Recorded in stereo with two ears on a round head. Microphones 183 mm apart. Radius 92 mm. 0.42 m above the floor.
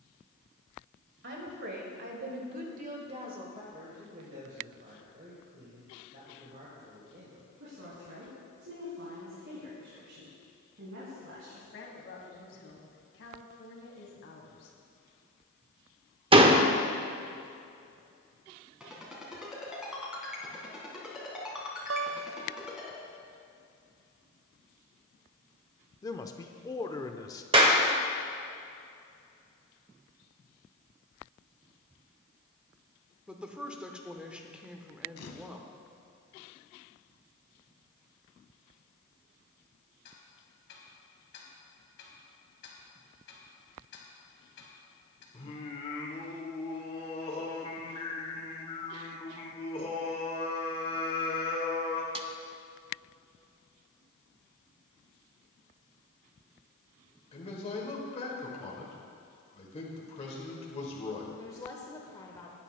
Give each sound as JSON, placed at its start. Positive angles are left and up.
{"t": 1.2, "sound": "a woman speaking", "side_deg": -55, "distance_m": 2.5}
{"t": 3.7, "sound": "a man speaking", "side_deg": -45, "distance_m": 2.0}
{"t": 7.6, "sound": "a woman speaking", "side_deg": -65, "distance_m": 4.0}
{"t": 11.7, "sound": "a woman speaking", "side_deg": 65, "distance_m": 2.5}
{"t": 16.3, "sound": "a door slam", "side_deg": -25, "distance_m": 0.8}
{"t": 18.8, "sound": "a ringtone", "side_deg": -5, "distance_m": 3.0}
{"t": 21.9, "sound": "a guitar", "side_deg": -65, "distance_m": 1.0}
{"t": 26.0, "sound": "a man speaking", "side_deg": 20, "distance_m": 0.7}
{"t": 27.5, "sound": "a clap", "side_deg": -25, "distance_m": 1.3}
{"t": 33.3, "sound": "a woman speaking", "side_deg": -5, "distance_m": 1.0}
{"t": 35.2, "sound": "a camera shutter", "side_deg": 85, "distance_m": 1.2}
{"t": 40.0, "sound": "ticking", "side_deg": 65, "distance_m": 2.5}
{"t": 45.3, "sound": "singing", "side_deg": 30, "distance_m": 1.7}
{"t": 52.1, "sound": "a snare drum", "side_deg": -30, "distance_m": 0.8}
{"t": 57.3, "sound": "a man speaking", "side_deg": 30, "distance_m": 1.8}
{"t": 61.4, "sound": "a woman speaking", "side_deg": 20, "distance_m": 1.1}